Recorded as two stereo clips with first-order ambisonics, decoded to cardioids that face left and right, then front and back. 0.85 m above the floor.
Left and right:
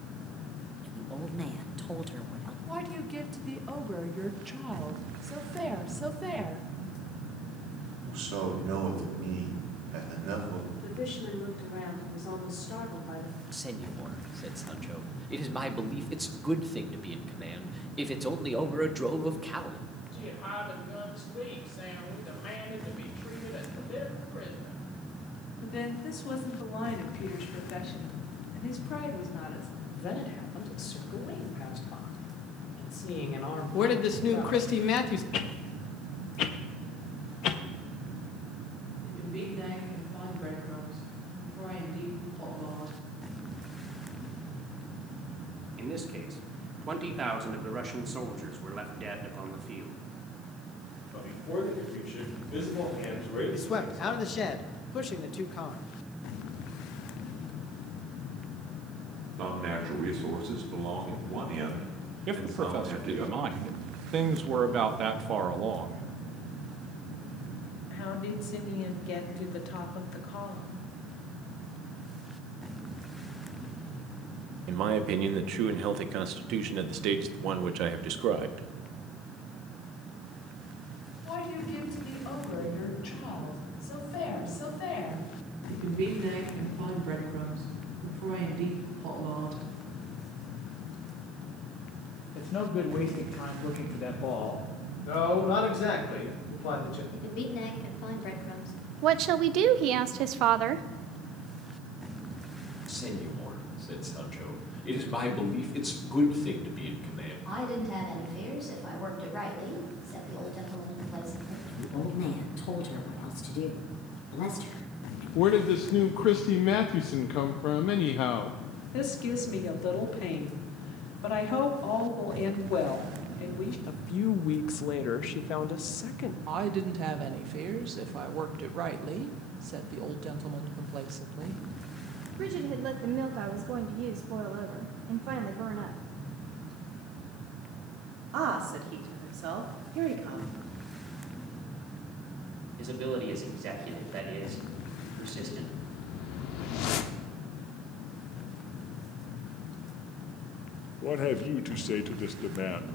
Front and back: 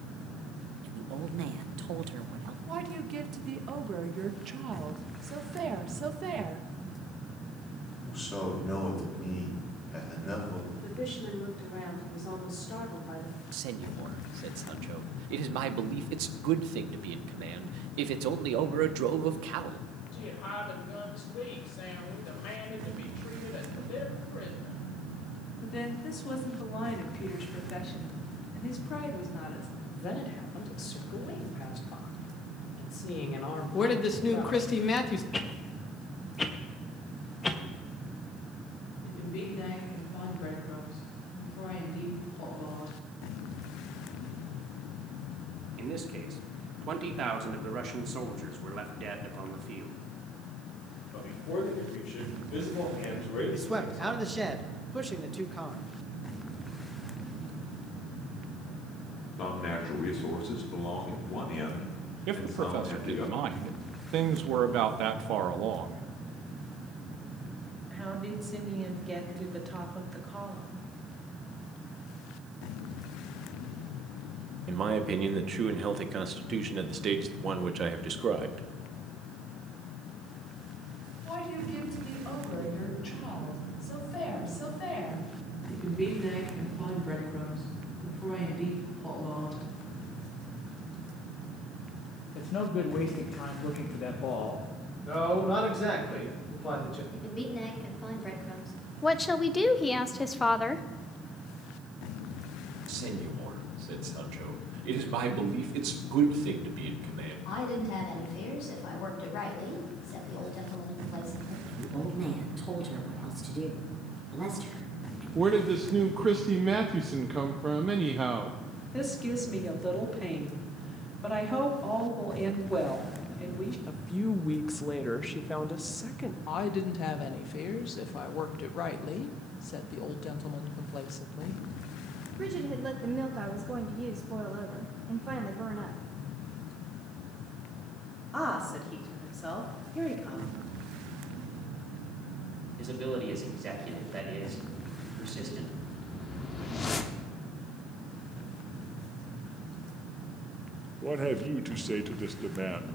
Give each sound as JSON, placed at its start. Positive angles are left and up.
{"t": 0.8, "sound": "a woman speaking", "azimuth_deg": -175, "distance_m": 0.9}
{"t": 2.7, "sound": "a woman speaking", "azimuth_deg": -170, "distance_m": 0.8}
{"t": 8.0, "sound": "a man speaking", "azimuth_deg": -75, "distance_m": 2.5}
{"t": 10.8, "sound": "a woman speaking", "azimuth_deg": 45, "distance_m": 5.5}
{"t": 13.5, "sound": "a man speaking", "azimuth_deg": -175, "distance_m": 0.9}
{"t": 20.1, "sound": "a woman speaking", "azimuth_deg": 30, "distance_m": 3.5}
{"t": 25.6, "sound": "a woman speaking", "azimuth_deg": 50, "distance_m": 2.0}
{"t": 29.9, "sound": "a man speaking", "azimuth_deg": 45, "distance_m": 1.9}
{"t": 33.7, "sound": "a man speaking", "azimuth_deg": 60, "distance_m": 0.9}
{"t": 35.3, "sound": "a whoosh", "azimuth_deg": 70, "distance_m": 0.7}
{"t": 39.0, "sound": "a woman speaking", "azimuth_deg": 0, "distance_m": 4.0}
{"t": 45.8, "sound": "a man speaking", "azimuth_deg": -150, "distance_m": 1.2}
{"t": 51.1, "sound": "a man speaking", "azimuth_deg": 30, "distance_m": 3.0}
{"t": 53.5, "sound": "a man speaking", "azimuth_deg": 105, "distance_m": 0.7}
{"t": 59.4, "sound": "a man speaking", "azimuth_deg": -45, "distance_m": 1.6}
{"t": 62.3, "sound": "a man speaking", "azimuth_deg": -145, "distance_m": 0.7}
{"t": 67.9, "sound": "a woman speaking", "azimuth_deg": 100, "distance_m": 1.5}
{"t": 74.7, "sound": "a man speaking", "azimuth_deg": -120, "distance_m": 0.8}
{"t": 81.2, "sound": "a woman speaking", "azimuth_deg": 60, "distance_m": 5.5}
{"t": 85.7, "sound": "a woman speaking", "azimuth_deg": -90, "distance_m": 3.0}
{"t": 92.3, "sound": "a man speaking", "azimuth_deg": 45, "distance_m": 1.0}
{"t": 95.0, "sound": "a man speaking", "azimuth_deg": 75, "distance_m": 5.0}
{"t": 97.1, "sound": "a woman speaking", "azimuth_deg": 80, "distance_m": 1.9}
{"t": 99.0, "sound": "a woman speaking", "azimuth_deg": -80, "distance_m": 0.5}
{"t": 102.9, "sound": "a man speaking", "azimuth_deg": 160, "distance_m": 3.5}
{"t": 107.5, "sound": "a woman speaking", "azimuth_deg": 15, "distance_m": 5.0}
{"t": 111.7, "sound": "a woman speaking", "azimuth_deg": 100, "distance_m": 6.5}
{"t": 115.3, "sound": "a man speaking", "azimuth_deg": 110, "distance_m": 0.5}
{"t": 118.9, "sound": "a woman speaking", "azimuth_deg": 85, "distance_m": 1.8}
{"t": 123.9, "sound": "a woman speaking", "azimuth_deg": 80, "distance_m": 0.6}
{"t": 126.5, "sound": "a woman speaking", "azimuth_deg": -45, "distance_m": 0.8}
{"t": 132.4, "sound": "a woman speaking", "azimuth_deg": -115, "distance_m": 0.7}
{"t": 138.3, "sound": "a woman speaking", "azimuth_deg": -85, "distance_m": 1.8}
{"t": 142.8, "sound": "a man speaking", "azimuth_deg": -120, "distance_m": 2.5}
{"t": 145.8, "sound": "a whoosh", "azimuth_deg": 70, "distance_m": 0.7}
{"t": 151.0, "sound": "a man speaking", "azimuth_deg": 105, "distance_m": 0.6}